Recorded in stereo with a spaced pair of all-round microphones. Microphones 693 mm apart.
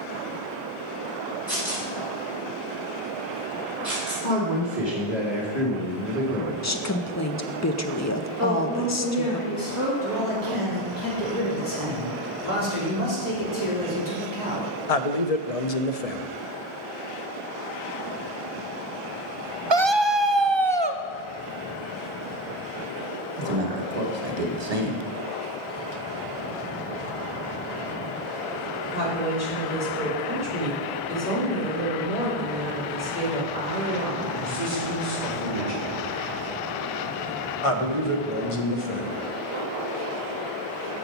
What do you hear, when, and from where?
1.5 s tearing paper: 25° left (ahead or behind), 4 m
4.2 s a man speaking: 80° left, 1.8 m
6.6 s a woman speaking: 25° left (ahead or behind), 0.6 m
8.4 s a woman speaking: 45° left (ahead or behind), 2.5 m
10.0 s a man speaking: 85° left, 3.5 m
14.9 s a man speaking: 60° left (ahead or behind), 0.6 m
19.7 s a scream: 40° right (ahead or behind), 0.6 m
23.4 s a man speaking: 60° right (ahead or behind), 1.1 m
28.8 s a woman speaking: 20° left (ahead or behind), 3 m
34.2 s a man speaking: 75° left (ahead or behind), 3 m
37.6 s a man speaking: 50° left (ahead or behind), 1.1 m